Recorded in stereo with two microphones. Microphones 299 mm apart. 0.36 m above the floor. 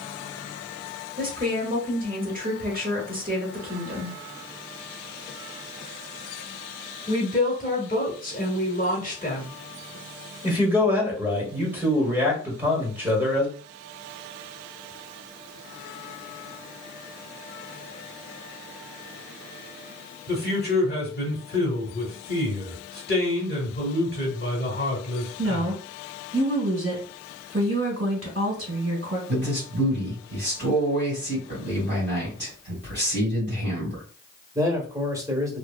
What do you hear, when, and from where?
1.2 s a woman speaking: 30° right (ahead or behind), 1.1 m
7.1 s a woman speaking: 30° left (ahead or behind), 1.1 m
10.4 s a man speaking: 5° right (ahead or behind), 1.2 m
20.3 s a man speaking: 35° left (ahead or behind), 1.2 m
25.4 s a woman speaking: 45° right (ahead or behind), 1.5 m
29.3 s a man speaking: 35° right (ahead or behind), 2 m
34.5 s a man speaking: 10° right (ahead or behind), 1.0 m